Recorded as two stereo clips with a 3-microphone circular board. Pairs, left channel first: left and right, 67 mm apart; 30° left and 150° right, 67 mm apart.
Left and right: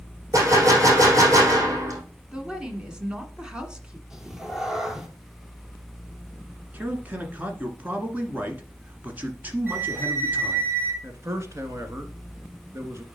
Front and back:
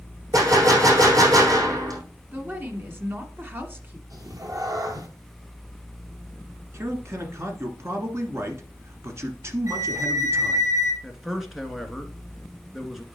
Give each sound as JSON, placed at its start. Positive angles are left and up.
{"t": 0.3, "sound": "a gunshot", "azimuth_deg": -125, "distance_m": 3.5}
{"t": 2.3, "sound": "a woman speaking", "azimuth_deg": -155, "distance_m": 1.5}
{"t": 4.1, "sound": "a cat meowing", "azimuth_deg": -175, "distance_m": 1.2}
{"t": 6.7, "sound": "a man speaking", "azimuth_deg": -140, "distance_m": 1.5}
{"t": 9.7, "sound": "a flute", "azimuth_deg": -155, "distance_m": 5.0}
{"t": 11.0, "sound": "a man speaking", "azimuth_deg": -65, "distance_m": 1.6}